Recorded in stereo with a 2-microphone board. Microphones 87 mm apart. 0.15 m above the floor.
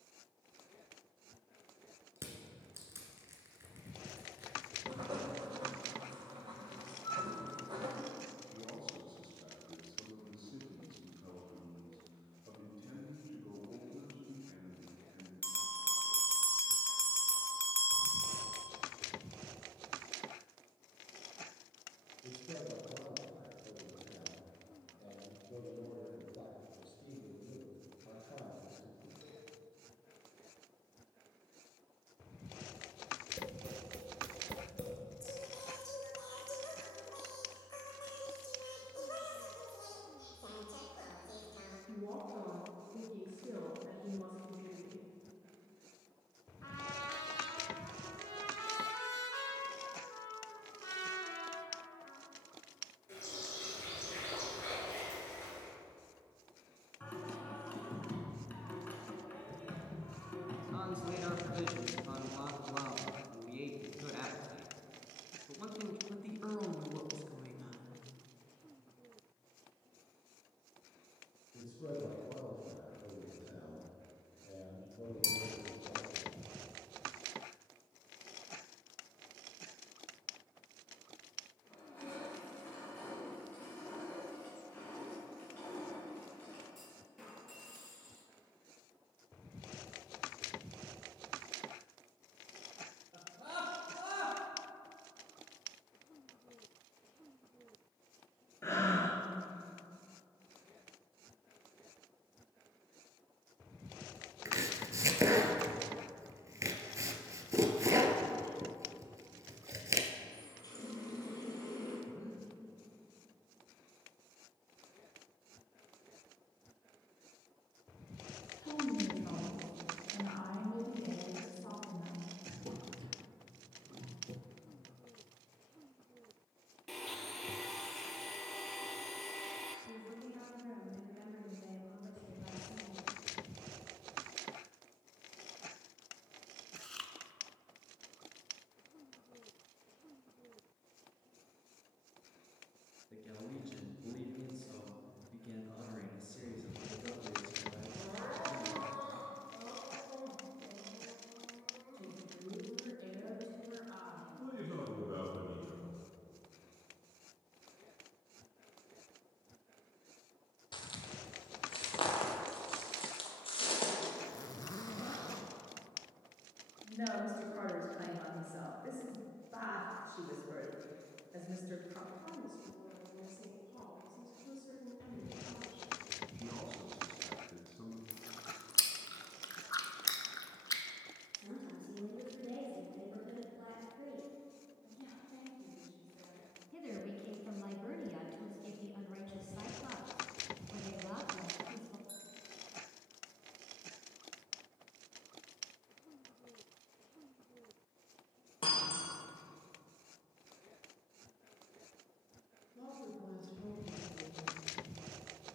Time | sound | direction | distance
2.2 | crushing | 30° right (ahead or behind) | 1.4 m
4.9 | writing | 60° right (ahead or behind) | 2.5 m
7.0 | a flute | 50° left (ahead or behind) | 1.5 m
8.5 | a man speaking | 55° right (ahead or behind) | 2.5 m
15.4 | a bell | 20° left (ahead or behind) | 0.6 m
22.2 | a man speaking | 60° left (ahead or behind) | 2 m
29.2 | a man speaking | 20° left (ahead or behind) | 1.6 m
33.4 | tapping | 15° left (ahead or behind) | 1.4 m
35.2 | singing | 45° left (ahead or behind) | 2.5 m
41.9 | a woman speaking | 25° right (ahead or behind) | 1.8 m
46.6 | a trumpet | 35° left (ahead or behind) | 1.8 m
53.1 | a bird | 25° left (ahead or behind) | 3 m
57.0 | singing | 20° left (ahead or behind) | 1.3 m
60.7 | a man speaking | 15° right (ahead or behind) | 1.1 m
66.1 | a woman speaking | 5° right (ahead or behind) | 1.1 m
71.5 | a man speaking | 45° left (ahead or behind) | 3.5 m
75.2 | a bell | 65° left (ahead or behind) | 0.6 m
81.7 | crushing | 20° left (ahead or behind) | 3.5 m
86.8 | a clunk | centre (ahead or behind) | 2.5 m
93.1 | a scream | 60° right (ahead or behind) | 3 m
98.6 | breathing | 30° left (ahead or behind) | 0.8 m
104.5 | chopping | 35° right (ahead or behind) | 0.7 m
110.3 | a running tap | 45° left (ahead or behind) | 2.5 m
112.1 | breathing | 35° left (ahead or behind) | 1.8 m
118.5 | a woman speaking | 40° left (ahead or behind) | 1.7 m
122.4 | a drawer | 75° right (ahead or behind) | 0.7 m
126.9 | a blender | 5° left (ahead or behind) | 0.9 m
129.9 | a woman speaking | 15° right (ahead or behind) | 2 m
136.8 | chewing | 5° left (ahead or behind) | 0.6 m
143.1 | a man speaking | 5° left (ahead or behind) | 2 m
147.9 | crying | 25° right (ahead or behind) | 2.5 m
151.9 | a woman speaking | 45° right (ahead or behind) | 2.5 m
154.4 | a man speaking | 35° right (ahead or behind) | 1.6 m
160.7 | footsteps | 60° left (ahead or behind) | 1.4 m
164.2 | a zipper | 45° left (ahead or behind) | 0.7 m
166.8 | a woman speaking | 30° right (ahead or behind) | 2.5 m
172.1 | a woman speaking | 45° left (ahead or behind) | 2.5 m
176.3 | a man speaking | 10° left (ahead or behind) | 1.0 m
178.1 | chewing | 40° left (ahead or behind) | 0.7 m
181.3 | a woman speaking | 60° right (ahead or behind) | 3.5 m
184.8 | a woman speaking | 45° left (ahead or behind) | 3 m
186.7 | a woman speaking | 10° left (ahead or behind) | 1.1 m
192.1 | a bell | 65° right (ahead or behind) | 1.8 m
198.6 | breaking glass | 75° left (ahead or behind) | 3 m
202.8 | a woman speaking | 50° left (ahead or behind) | 2 m